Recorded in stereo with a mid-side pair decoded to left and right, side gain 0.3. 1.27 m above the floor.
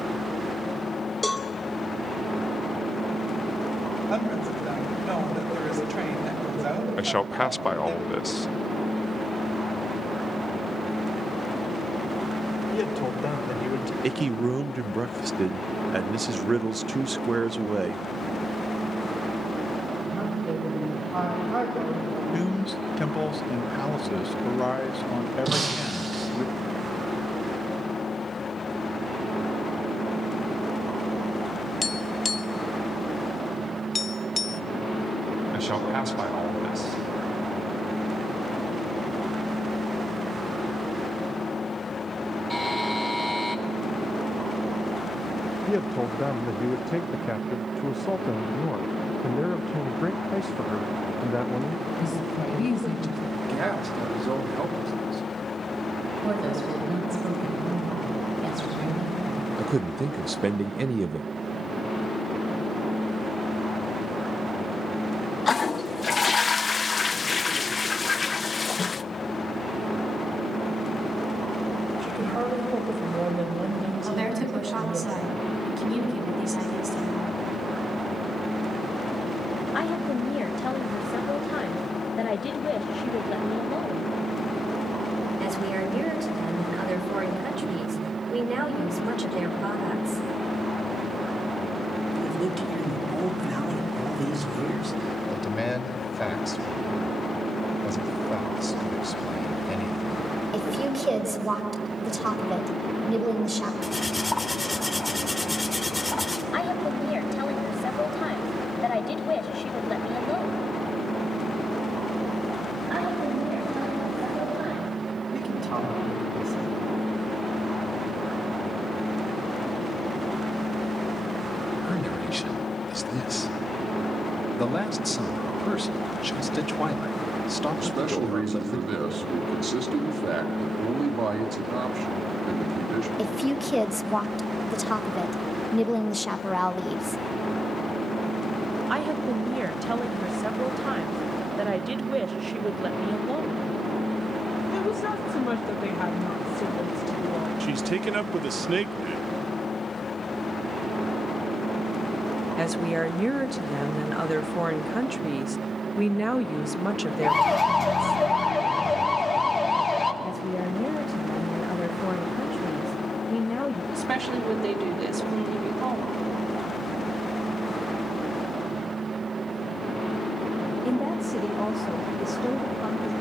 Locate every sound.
1.2 s a cowbell: 10° left, 3.5 m
4.1 s a woman speaking: 45° right, 7 m
7.0 s a man speaking: 20° left, 0.8 m
12.7 s a man speaking: 55° left, 3.5 m
14.0 s a man speaking: 45° right, 0.7 m
20.1 s a woman speaking: 50° right, 7 m
22.3 s a man speaking: 25° left, 1.5 m
25.4 s breaking glass: 65° right, 8.5 m
31.8 s tapping: 45° left, 1.3 m
35.5 s a man speaking: 65° right, 7.5 m
42.5 s a buzzer: 10° left, 3.5 m
45.7 s a man speaking: 20° left, 0.7 m
51.9 s a woman speaking: 60° left, 6 m
53.3 s a man speaking: 55° right, 3.5 m
56.2 s a woman speaking: 55° right, 8 m
59.6 s a man speaking: 40° right, 0.5 m
65.5 s a toilet flushing: 50° left, 0.7 m
72.0 s a woman speaking: 55° right, 6.5 m
74.0 s a woman speaking: 65° right, 8.5 m
79.7 s a woman speaking: 60° left, 1.0 m
85.4 s a woman speaking: 60° right, 5.5 m
92.1 s a man speaking: 45° right, 4.5 m
95.3 s a man speaking: 10° left, 4 m
100.5 s a woman speaking: 35° right, 5 m
103.8 s cutlery clinking: 20° left, 2.5 m
106.5 s a woman speaking: 45° left, 5 m
112.9 s a woman speaking: 60° right, 9.5 m
115.3 s a man speaking: 60° right, 9 m
121.8 s a man speaking: 20° left, 2 m
127.8 s a man speaking: 70° right, 2.5 m
133.2 s a woman speaking: 5° left, 1.4 m
138.9 s a woman speaking: 35° right, 0.9 m
144.7 s a woman speaking: 55° left, 1.2 m
147.6 s a man speaking: 65° right, 0.8 m
152.6 s a woman speaking: 20° right, 1.7 m
157.2 s a siren: 35° left, 3.5 m
160.2 s a woman speaking: 30° left, 1.1 m
163.9 s a woman speaking: 55° right, 3 m
170.8 s a woman speaking: 5° left, 1.3 m